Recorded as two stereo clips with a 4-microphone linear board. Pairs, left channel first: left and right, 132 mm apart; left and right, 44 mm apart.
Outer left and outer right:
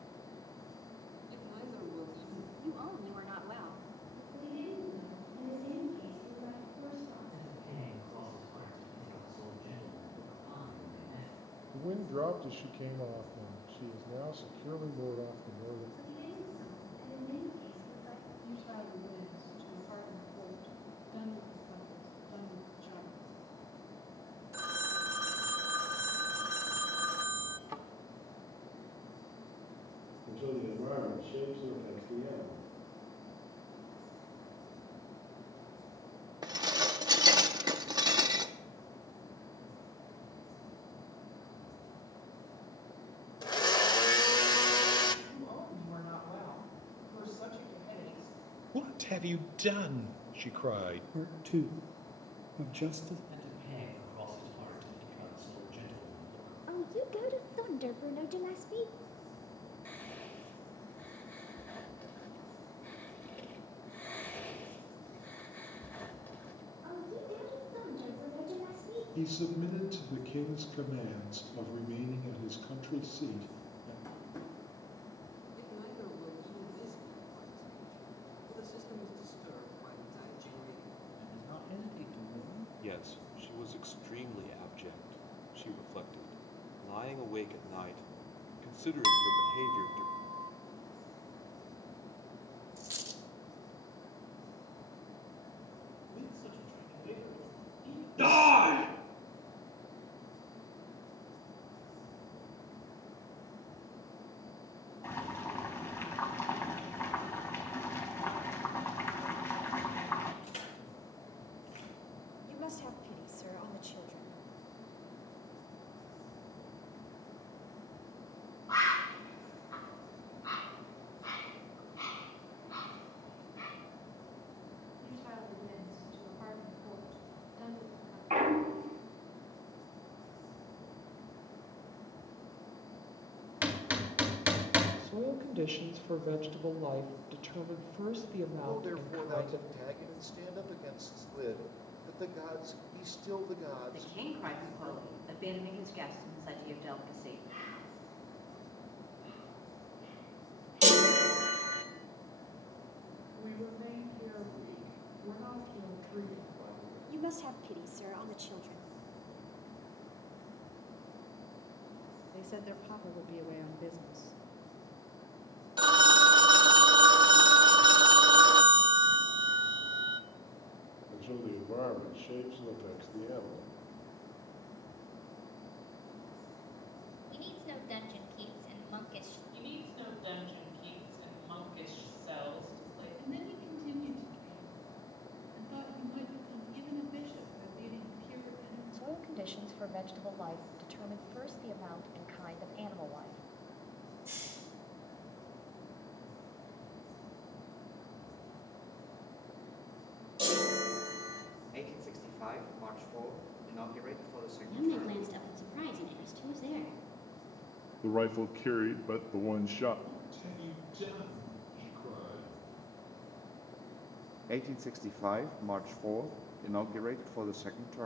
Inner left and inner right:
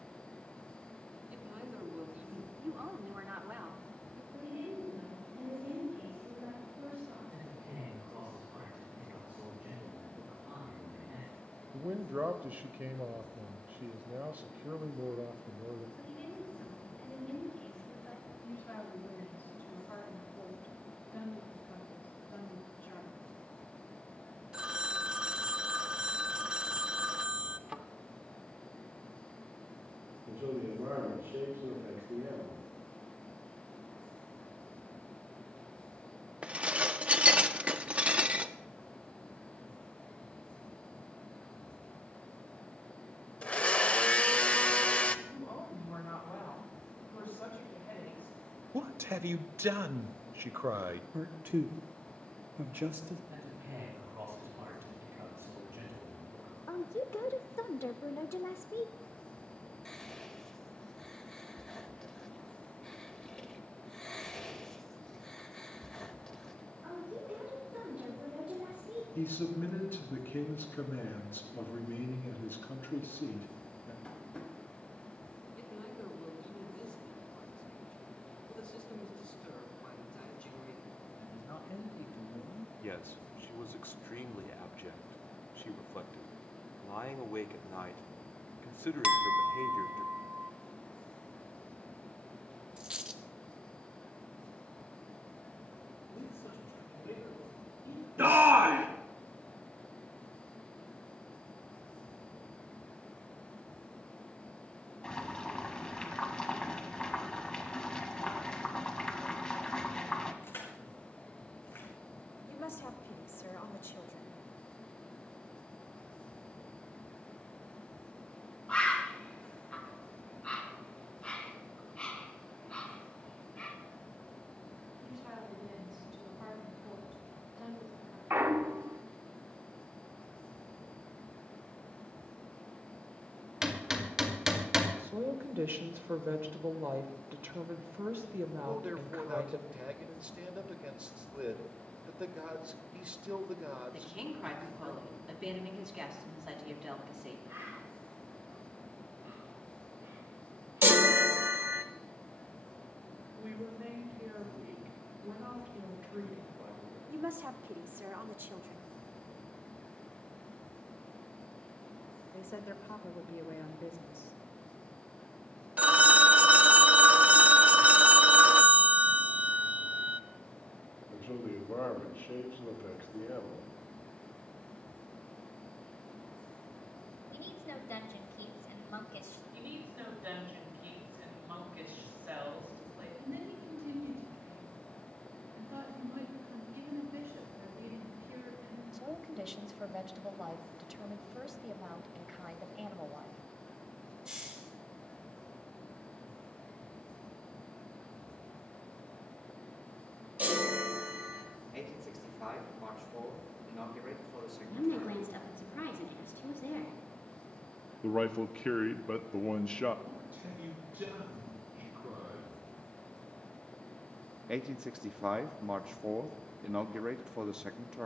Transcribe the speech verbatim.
Advisor Wilkie, you own You Are Not Well. But it is well. In the same case, you left the first office. It's a pain across his heart to pick up this old gentleman with a pond in my neck. The wind dropped as she came off, and she is now securely moored off the northern. But it is well. And in any case, you left you travel Williams to apartment four. Done with the subject. Done with the job. Until the environment shapes and affects the animal. You own You Are Not Well. You are subject to headaches. What have you done? She cried. Hurt too. Adjusted. That's a peg across his heart to pick up this old gentleman. Oh, you go to thunder, Bruno Gillespie. He submitted to the king's commands of remaining at his country seat. It neither will even this be upon his nature, for the system is disturbed by anxiety. And not anything to mourn? Yes, she was extremely abject, she reflected, lying awake at night, considering her behavior through Die! You must have pity, sir, on the children. Hughes Riley wins to apartment Fort. Done with the cover. Soil conditions for vegetable life determine first the amount oh, therefore thou tag it and stand up against its lid, that the gods be still the gods. The king, cried Napoleon, abandoning his guest and his idea of delicacy. We remained here a week. We're not ill-treated, by the way. You must have pity, sir, on the children. They said their papa would be away on business. Until the environment shapes and affects the animal. We needs no dungeon keeps and monkish. We needs no dungeon keeps and monkish cells to play. And then he continued to think. I thought you might, even a bishop, by leading the Puritan. Soil conditions for vegetable life determine first the amount and kind of animal life. eighteen sixty-five, March fourth, inaugurated for the second time. I glanced up in surprise and asked, who's there? The rifle carried, but the one shot. What have you done? She cried. eighteen sixty-five, March fourth, inaugurated for the second term.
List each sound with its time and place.
1.3 s a man speaking: 35° right (ahead or behind), 3.5 m
2.6 s a woman speaking: 45° right (ahead or behind), 1.0 m
4.3 s a woman speaking: 55° right (ahead or behind), 8 m
7.3 s a man speaking: 35° right (ahead or behind), 5.5 m
11.7 s a man speaking: 45° right (ahead or behind), 0.8 m
16.0 s a woman speaking: 25° left (ahead or behind), 6.5 m
18.4 s a woman speaking: 50° left (ahead or behind), 3.5 m
24.5 s a phone ringing: 20° right (ahead or behind), 0.7 m
27.7 s a thud: 25° right (ahead or behind), 1.3 m
30.3 s a man speaking: 85° right, 4.5 m
36.4 s dishes clattering: 30° right (ahead or behind), 0.7 m
43.4 s a blender: 30° left (ahead or behind), 0.7 m
45.2 s a woman speaking: 45° left (ahead or behind), 9.5 m
48.7 s a man speaking: 75° right (ahead or behind), 0.7 m
51.1 s a man speaking: 55° right (ahead or behind), 0.7 m
53.3 s a man speaking: 90° right, 9 m
56.7 s a woman speaking: 85° left, 0.5 m
59.9 s whispering: 15° left (ahead or behind), 1.8 m
66.8 s a woman speaking: 35° right (ahead or behind), 5 m
69.2 s a man speaking: 55° left (ahead or behind), 3 m
74.0 s tapping: 25° left (ahead or behind), 3.5 m
75.5 s a man speaking: 30° left (ahead or behind), 4 m
81.2 s a man speaking: 90° left, 1.3 m
82.8 s a man speaking: 55° left (ahead or behind), 1.0 m
89.0 s a clink: 35° right (ahead or behind), 0.8 m
92.8 s a dropped coin: 25° right (ahead or behind), 1.2 m
96.1 s a man speaking: 90° left, 5.5 m
98.2 s a shout: 65° right (ahead or behind), 3 m
105.0 s boiling: 20° left (ahead or behind), 2.0 m
110.4 s crushing: 75° left (ahead or behind), 5.5 m
112.5 s a woman speaking: 70° left (ahead or behind), 1.5 m
118.7 s a bird: 25° left (ahead or behind), 3.5 m
125.0 s a woman speaking: 10° right (ahead or behind), 3.5 m
128.3 s a clunk: 65° right (ahead or behind), 0.9 m
133.6 s hammering: 15° right (ahead or behind), 2 m
135.0 s a woman speaking: 65° right (ahead or behind), 1.2 m
138.6 s a man speaking: 30° right (ahead or behind), 1.5 m
143.9 s a woman speaking: 20° right (ahead or behind), 3.5 m
147.5 s a bird: 70° right (ahead or behind), 9.5 m
150.8 s a chime: 60° right (ahead or behind), 1.3 m
153.4 s a woman speaking: 35° right (ahead or behind), 6 m
157.1 s a woman speaking: 55° right (ahead or behind), 1.1 m
162.3 s a woman speaking: 70° left (ahead or behind), 1.3 m
165.8 s a phone ringing: 35° right (ahead or behind), 0.6 m
171.1 s a man speaking: 50° left (ahead or behind), 2.5 m
177.3 s a woman speaking: 75° left (ahead or behind), 1.4 m
179.5 s a woman speaking: 50° right (ahead or behind), 6.5 m
183.2 s a woman speaking: 80° right, 6 m
188.9 s a woman speaking: 10° right (ahead or behind), 1.3 m
194.2 s a hiss: 20° right (ahead or behind), 4 m
200.4 s a chime: 40° right (ahead or behind), 7.5 m
201.7 s a man speaking: centre (ahead or behind), 5.5 m
204.7 s a woman speaking: 70° left (ahead or behind), 3.5 m
208.0 s a man speaking: 25° left (ahead or behind), 0.5 m
210.1 s a man speaking: 50° right (ahead or behind), 4 m
214.5 s a man speaking: 20° right (ahead or behind), 0.6 m